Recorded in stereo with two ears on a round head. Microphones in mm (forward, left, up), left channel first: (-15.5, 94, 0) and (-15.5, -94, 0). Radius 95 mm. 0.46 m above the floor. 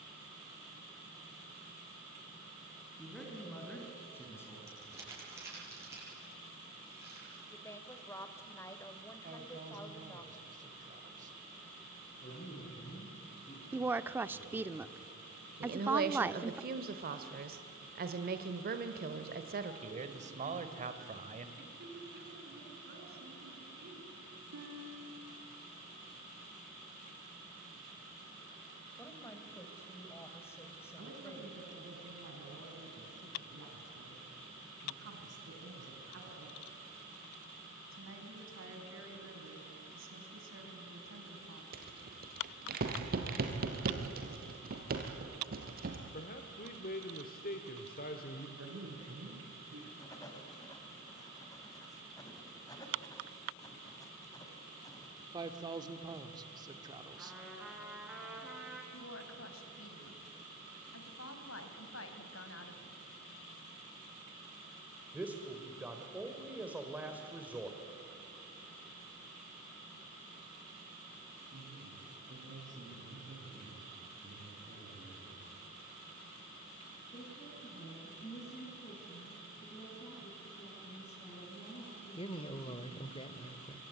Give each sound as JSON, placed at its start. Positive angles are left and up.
{"t": 3.0, "sound": "a man speaking", "side_deg": 0, "distance_m": 5.5}
{"t": 4.7, "sound": "crumpling", "side_deg": -15, "distance_m": 9.5}
{"t": 7.5, "sound": "a woman speaking", "side_deg": 15, "distance_m": 1.9}
{"t": 9.2, "sound": "a man speaking", "side_deg": -40, "distance_m": 4.0}
{"t": 12.2, "sound": "a man speaking", "side_deg": 35, "distance_m": 8.5}
{"t": 13.7, "sound": "a woman speaking", "side_deg": -10, "distance_m": 0.7}
{"t": 15.6, "sound": "a woman speaking", "side_deg": -45, "distance_m": 1.5}
{"t": 19.8, "sound": "a man speaking", "side_deg": -35, "distance_m": 2.5}
{"t": 21.6, "sound": "a woman speaking", "side_deg": -50, "distance_m": 5.0}
{"t": 24.5, "sound": "a guitar", "side_deg": -75, "distance_m": 6.5}
{"t": 29.0, "sound": "a woman speaking", "side_deg": 10, "distance_m": 3.0}
{"t": 31.0, "sound": "a woman speaking", "side_deg": -60, "distance_m": 4.5}
{"t": 37.9, "sound": "a woman speaking", "side_deg": -60, "distance_m": 5.0}
{"t": 41.7, "sound": "a rattle", "side_deg": -45, "distance_m": 3.5}
{"t": 46.1, "sound": "a man speaking", "side_deg": 45, "distance_m": 1.4}
{"t": 48.6, "sound": "a man speaking", "side_deg": -70, "distance_m": 6.0}
{"t": 50.0, "sound": "writing", "side_deg": 15, "distance_m": 2.5}
{"t": 55.3, "sound": "a man speaking", "side_deg": -20, "distance_m": 1.4}
{"t": 57.2, "sound": "a trumpet", "side_deg": -5, "distance_m": 3.5}
{"t": 58.9, "sound": "a woman speaking", "side_deg": 65, "distance_m": 3.0}
{"t": 65.1, "sound": "a man speaking", "side_deg": -10, "distance_m": 2.0}
{"t": 71.5, "sound": "a man speaking", "side_deg": -40, "distance_m": 9.0}
{"t": 77.1, "sound": "a woman speaking", "side_deg": 25, "distance_m": 6.5}
{"t": 82.2, "sound": "a man speaking", "side_deg": 25, "distance_m": 1.4}